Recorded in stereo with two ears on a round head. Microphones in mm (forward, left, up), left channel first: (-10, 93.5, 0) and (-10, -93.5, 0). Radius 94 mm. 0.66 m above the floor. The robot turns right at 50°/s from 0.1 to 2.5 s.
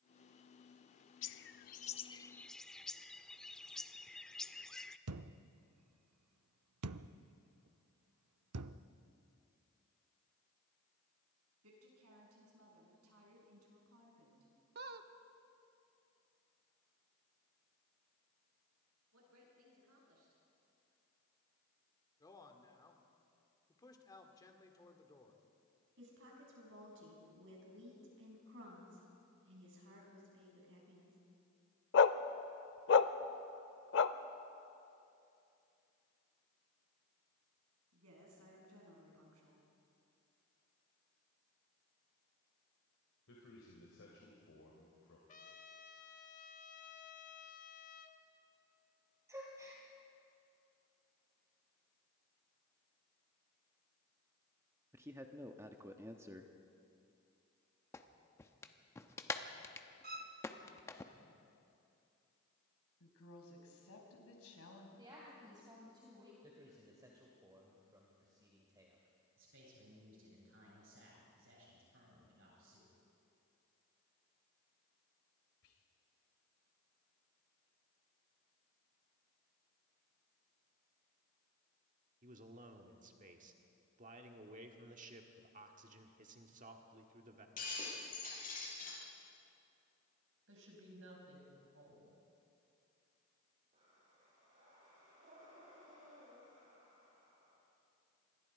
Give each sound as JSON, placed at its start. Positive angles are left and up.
{"t": 1.2, "sound": "a bird", "azimuth_deg": 110, "distance_m": 0.5}
{"t": 5.1, "sound": "a thud", "side_deg": -85, "distance_m": 0.6}
{"t": 11.6, "sound": "a woman speaking", "side_deg": -80, "distance_m": 6.0}
{"t": 14.8, "sound": "a squeak", "side_deg": -50, "distance_m": 0.8}
{"t": 19.1, "sound": "a woman speaking", "side_deg": -80, "distance_m": 7.5}
{"t": 22.2, "sound": "a man speaking", "side_deg": 20, "distance_m": 1.9}
{"t": 26.0, "sound": "a woman speaking", "side_deg": -65, "distance_m": 6.0}
{"t": 31.9, "sound": "a dog barking", "side_deg": 60, "distance_m": 0.7}
{"t": 37.9, "sound": "a woman speaking", "side_deg": -80, "distance_m": 6.5}
{"t": 43.3, "sound": "a man speaking", "side_deg": 65, "distance_m": 3.0}
{"t": 45.3, "sound": "a trumpet", "side_deg": 40, "distance_m": 1.4}
{"t": 49.3, "sound": "a gasp", "side_deg": -15, "distance_m": 4.0}
{"t": 54.9, "sound": "a man speaking", "side_deg": -15, "distance_m": 1.0}
{"t": 57.9, "sound": "a clap", "side_deg": 15, "distance_m": 0.9}
{"t": 60.0, "sound": "a violin", "side_deg": -45, "distance_m": 1.3}
{"t": 63.0, "sound": "a woman speaking", "side_deg": 75, "distance_m": 4.0}
{"t": 65.0, "sound": "a woman speaking", "side_deg": -20, "distance_m": 3.0}
{"t": 66.4, "sound": "a man speaking", "side_deg": -20, "distance_m": 2.5}
{"t": 69.4, "sound": "a man speaking", "side_deg": -65, "distance_m": 9.5}
{"t": 75.6, "sound": "whispering", "side_deg": 75, "distance_m": 3.0}
{"t": 82.2, "sound": "a man speaking", "side_deg": -40, "distance_m": 1.6}
{"t": 87.6, "sound": "breaking glass", "side_deg": 40, "distance_m": 7.5}
{"t": 90.5, "sound": "a woman speaking", "side_deg": -70, "distance_m": 5.0}
{"t": 93.7, "sound": "breathing", "side_deg": -40, "distance_m": 6.5}